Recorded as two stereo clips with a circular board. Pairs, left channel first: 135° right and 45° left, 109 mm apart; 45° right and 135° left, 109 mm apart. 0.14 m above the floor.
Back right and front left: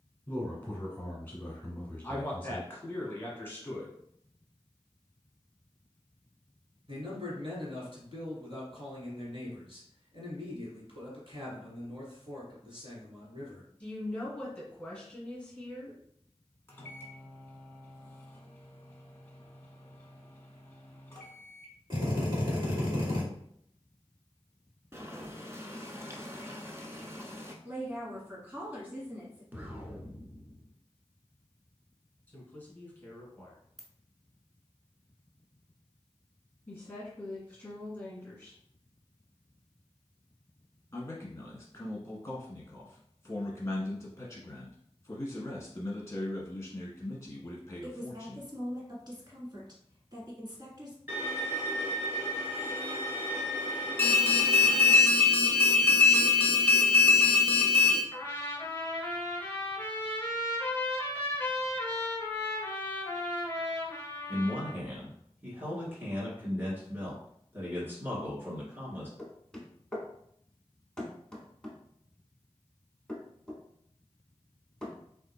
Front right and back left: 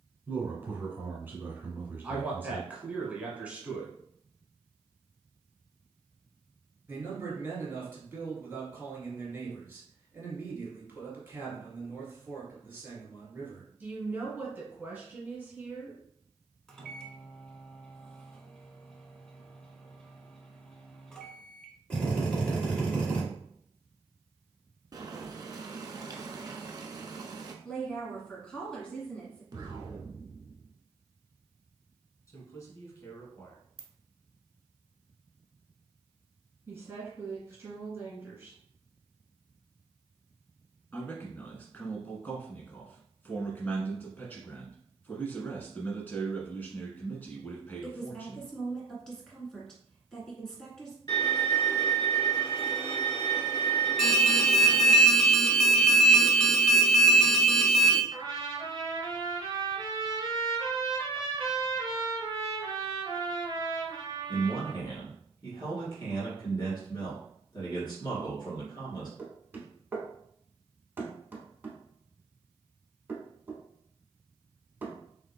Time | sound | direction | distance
0.3 | a man speaking | 175° left | 1.3 m
2.0 | a man speaking | 165° right | 1.1 m
6.9 | a man speaking | 70° left | 1.8 m
13.8 | a woman speaking | 165° left | 1.6 m
16.7 | a microwave | 115° right | 0.9 m
21.9 | a drill | 30° left | 2.0 m
24.9 | boiling | 100° left | 0.5 m
27.6 | a woman speaking | 15° left | 1.0 m
29.5 | an explosion | 110° left | 0.8 m
32.3 | a man speaking | 75° right | 1.1 m
33.8 | a ringtone | 135° left | 0.9 m
36.7 | a woman speaking | 165° left | 1.8 m
40.9 | a man speaking | 105° right | 1.2 m
47.8 | a woman speaking | 40° left | 1.4 m
51.1 | a violin | 20° right | 0.9 m
54.0 | an alarm | 140° right | 0.9 m
58.1 | a trumpet | 165° left | 1.0 m
64.3 | a man speaking | 20° right | 1.5 m
69.2 | knocking | 155° left | 0.7 m